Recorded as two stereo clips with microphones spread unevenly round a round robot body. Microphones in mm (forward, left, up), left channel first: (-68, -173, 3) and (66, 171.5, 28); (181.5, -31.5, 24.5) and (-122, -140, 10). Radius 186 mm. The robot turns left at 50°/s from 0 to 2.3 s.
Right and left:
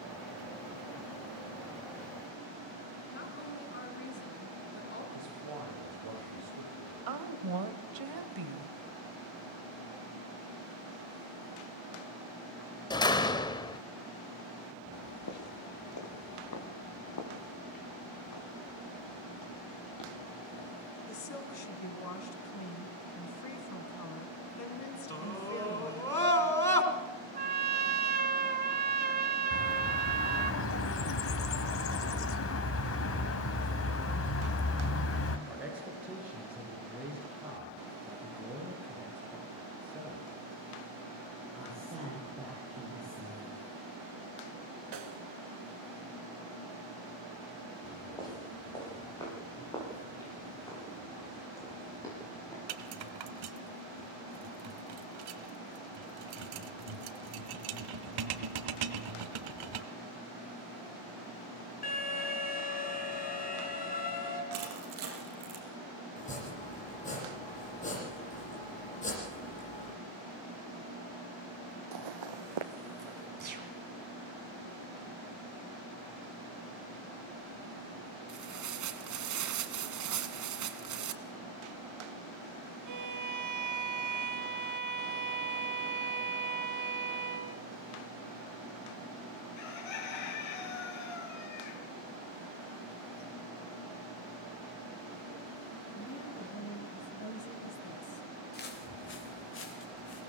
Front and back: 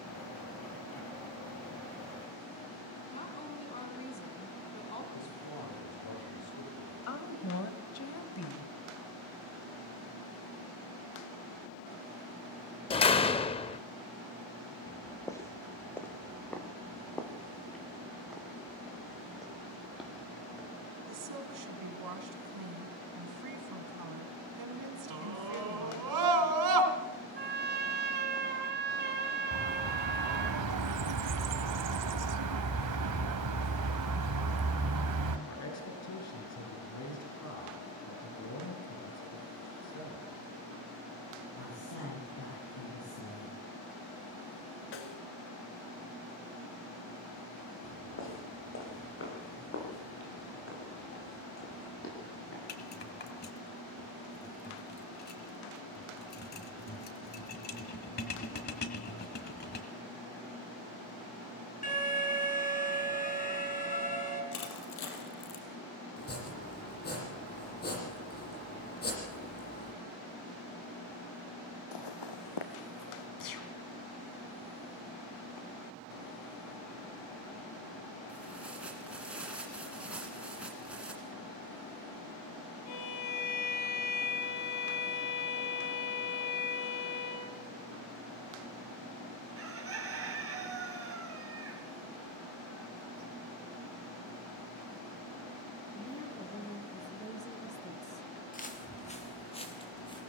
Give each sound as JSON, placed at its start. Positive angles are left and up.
{"t": 3.1, "sound": "a woman speaking", "azimuth_deg": -50, "distance_m": 4.0}
{"t": 5.1, "sound": "a man speaking", "azimuth_deg": 30, "distance_m": 9.0}
{"t": 7.1, "sound": "a woman speaking", "azimuth_deg": 55, "distance_m": 1.4}
{"t": 12.9, "sound": "a door slam", "azimuth_deg": -45, "distance_m": 0.6}
{"t": 14.9, "sound": "footsteps", "azimuth_deg": -60, "distance_m": 2.5}
{"t": 21.1, "sound": "a woman speaking", "azimuth_deg": -155, "distance_m": 3.5}
{"t": 25.1, "sound": "a scream", "azimuth_deg": 175, "distance_m": 3.0}
{"t": 27.3, "sound": "a trumpet", "azimuth_deg": 135, "distance_m": 1.6}
{"t": 29.5, "sound": "a bird", "azimuth_deg": -160, "distance_m": 1.4}
{"t": 35.5, "sound": "a man speaking", "azimuth_deg": -20, "distance_m": 5.0}
{"t": 41.5, "sound": "a man speaking", "azimuth_deg": -5, "distance_m": 7.5}
{"t": 44.9, "sound": "a snare drum", "azimuth_deg": 40, "distance_m": 1.8}
{"t": 47.8, "sound": "footsteps", "azimuth_deg": -30, "distance_m": 7.5}
{"t": 52.7, "sound": "a rattle", "azimuth_deg": 80, "distance_m": 1.4}
{"t": 61.8, "sound": "an alarm", "azimuth_deg": -45, "distance_m": 4.0}
{"t": 64.5, "sound": "crushing", "azimuth_deg": 15, "distance_m": 5.0}
{"t": 66.2, "sound": "chopping", "azimuth_deg": -40, "distance_m": 8.5}
{"t": 71.9, "sound": "footsteps", "azimuth_deg": 35, "distance_m": 1.0}
{"t": 73.4, "sound": "a gunshot", "azimuth_deg": 5, "distance_m": 2.5}
{"t": 78.3, "sound": "tearing paper", "azimuth_deg": 115, "distance_m": 1.9}
{"t": 82.9, "sound": "a violin", "azimuth_deg": 25, "distance_m": 4.5}
{"t": 89.6, "sound": "a bird", "azimuth_deg": -115, "distance_m": 2.5}
{"t": 96.0, "sound": "a woman speaking", "azimuth_deg": -60, "distance_m": 5.0}
{"t": 98.5, "sound": "footsteps", "azimuth_deg": -45, "distance_m": 4.0}